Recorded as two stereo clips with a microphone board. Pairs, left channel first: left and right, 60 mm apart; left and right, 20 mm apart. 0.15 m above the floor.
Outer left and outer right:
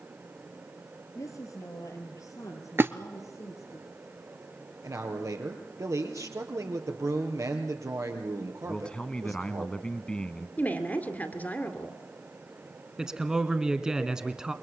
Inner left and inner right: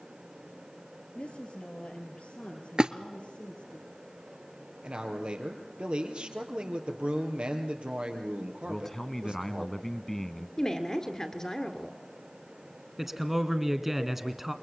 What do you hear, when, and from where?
1.1 s a woman speaking: 65° left (ahead or behind), 3 m; by 3.8 s 60° left (ahead or behind), 4 m
2.8 s a splash: 45° right (ahead or behind), 0.9 m
4.8 s a man speaking: 60° right (ahead or behind), 3.5 m
8.7 s a man speaking: 15° left (ahead or behind), 1.0 m
10.6 s a woman speaking: 30° left (ahead or behind), 2 m
13.0 s a man speaking: 10° right (ahead or behind), 1.5 m